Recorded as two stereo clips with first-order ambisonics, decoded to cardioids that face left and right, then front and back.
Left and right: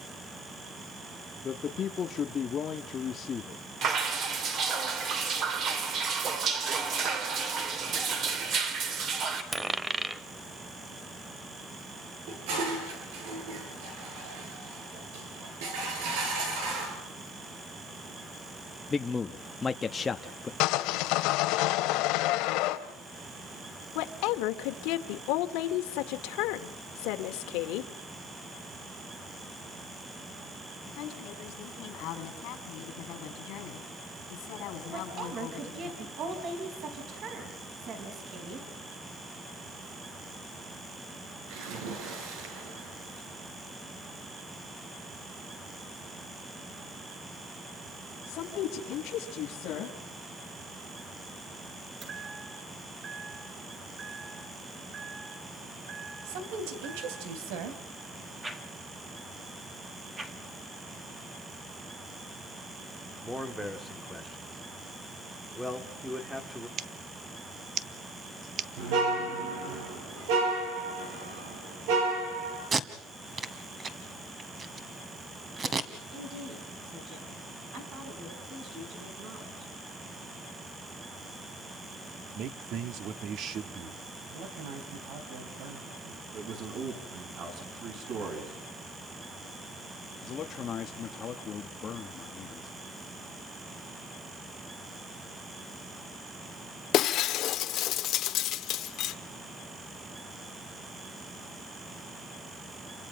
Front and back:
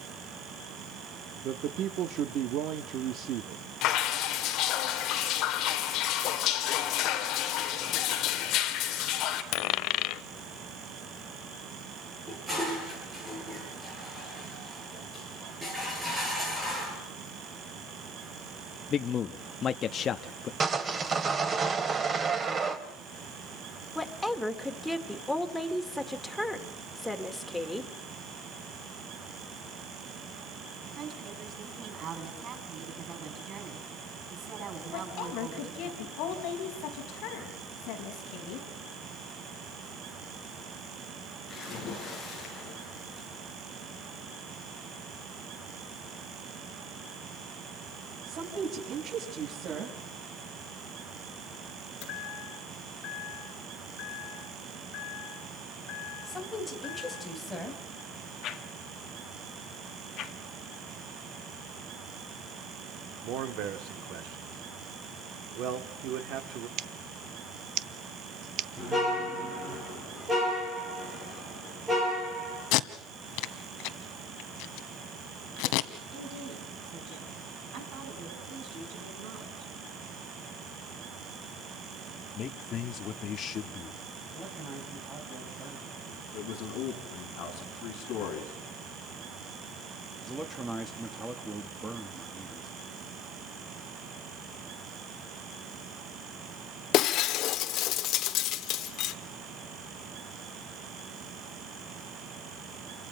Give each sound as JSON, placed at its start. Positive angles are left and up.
{"t": 1.4, "sound": "a man speaking", "azimuth_deg": 150, "distance_m": 1.0}
{"t": 3.8, "sound": "dripping", "azimuth_deg": -40, "distance_m": 3.0}
{"t": 9.5, "sound": "a dropped coin", "azimuth_deg": -10, "distance_m": 0.6}
{"t": 12.3, "sound": "dishes clattering", "azimuth_deg": -105, "distance_m": 9.0}
{"t": 18.9, "sound": "a man speaking", "azimuth_deg": 30, "distance_m": 0.8}
{"t": 20.6, "sound": "sawing", "azimuth_deg": 115, "distance_m": 1.7}
{"t": 23.9, "sound": "a woman speaking", "azimuth_deg": 90, "distance_m": 1.8}
{"t": 30.9, "sound": "a woman speaking", "azimuth_deg": 125, "distance_m": 7.0}
{"t": 34.9, "sound": "a woman speaking", "azimuth_deg": -40, "distance_m": 4.5}
{"t": 41.5, "sound": "a splash", "azimuth_deg": -75, "distance_m": 7.0}
{"t": 48.2, "sound": "a woman speaking", "azimuth_deg": 135, "distance_m": 5.5}
{"t": 52.0, "sound": "a chime", "azimuth_deg": -35, "distance_m": 6.0}
{"t": 56.2, "sound": "a woman speaking", "azimuth_deg": -90, "distance_m": 3.5}
{"t": 58.4, "sound": "a whoosh", "azimuth_deg": -20, "distance_m": 1.4}
{"t": 63.2, "sound": "a man speaking", "azimuth_deg": -175, "distance_m": 2.0}
{"t": 66.8, "sound": "scissors", "azimuth_deg": -145, "distance_m": 0.7}
{"t": 68.8, "sound": "a car horn", "azimuth_deg": -100, "distance_m": 8.0}
{"t": 72.7, "sound": "tape being pulled", "azimuth_deg": -20, "distance_m": 1.5}
{"t": 76.1, "sound": "a woman speaking", "azimuth_deg": -150, "distance_m": 7.5}
{"t": 82.3, "sound": "a man speaking", "azimuth_deg": -55, "distance_m": 1.5}
{"t": 84.3, "sound": "a man speaking", "azimuth_deg": -115, "distance_m": 3.5}
{"t": 86.3, "sound": "a man speaking", "azimuth_deg": -45, "distance_m": 8.0}
{"t": 90.2, "sound": "a man speaking", "azimuth_deg": 120, "distance_m": 1.3}
{"t": 96.9, "sound": "breaking glass", "azimuth_deg": 45, "distance_m": 0.9}